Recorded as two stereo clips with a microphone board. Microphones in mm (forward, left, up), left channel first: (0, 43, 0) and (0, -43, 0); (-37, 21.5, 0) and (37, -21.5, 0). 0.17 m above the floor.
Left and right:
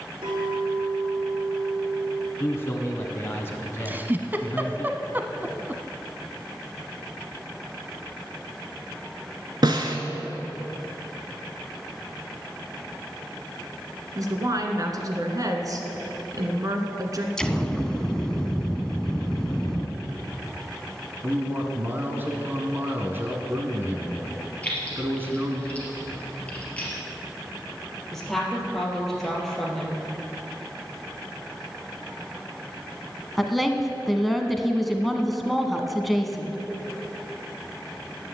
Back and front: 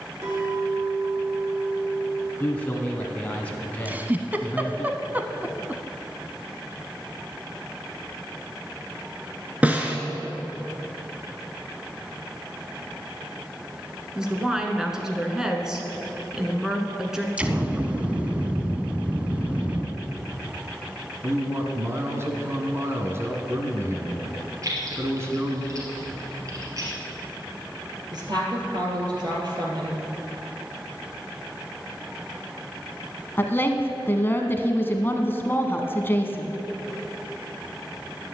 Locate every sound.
0.2 s a clink: 90° right, 5 m
2.4 s a man speaking: 100° left, 1.4 m
3.9 s a giggle: 70° right, 0.7 m
9.6 s a snare drum: 100° right, 1.3 m
14.2 s a woman speaking: 110° right, 1.7 m
17.4 s an explosion: 20° left, 0.9 m
21.2 s a man speaking: 50° right, 1.8 m
24.6 s keys jangling: 15° left, 3 m
28.1 s a woman speaking: 5° left, 3.5 m
33.4 s a woman speaking: straight behind, 1.2 m